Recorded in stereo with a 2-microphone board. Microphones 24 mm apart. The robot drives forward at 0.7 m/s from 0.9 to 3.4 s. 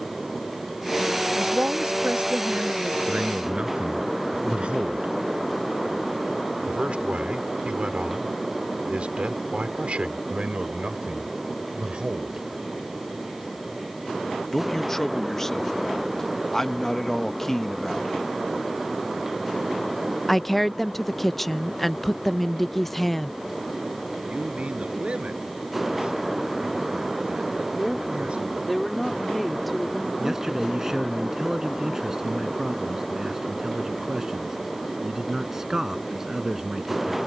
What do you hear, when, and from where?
1.4 s a woman speaking: 65° right (ahead or behind); by 3.0 s 50° right (ahead or behind)
3.1 s a man speaking: 40° right (ahead or behind); by 5.1 s 45° right (ahead or behind)
6.7 s a man speaking: 50° right (ahead or behind)
10.3 s a man speaking: 40° right (ahead or behind)
14.5 s a man speaking: 10° left (ahead or behind)
20.3 s a woman speaking: centre (ahead or behind)
24.3 s a man speaking: 45° right (ahead or behind)
27.7 s a woman speaking: 5° right (ahead or behind)
30.2 s a man speaking: 15° right (ahead or behind)